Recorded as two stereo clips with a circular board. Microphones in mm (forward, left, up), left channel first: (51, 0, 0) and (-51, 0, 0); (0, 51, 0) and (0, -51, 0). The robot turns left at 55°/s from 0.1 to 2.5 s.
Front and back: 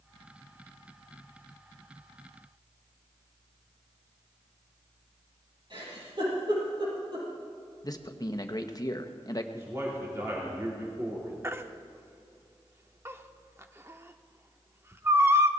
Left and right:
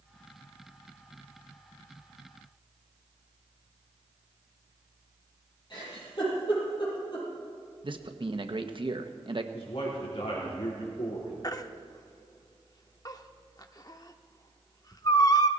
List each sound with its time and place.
5.7 s a giggle: 135° left, 7.5 m
7.8 s a man speaking: 55° right, 1.1 m
9.5 s a man speaking: 115° left, 3.5 m
11.4 s a baby crying: 125° left, 0.7 m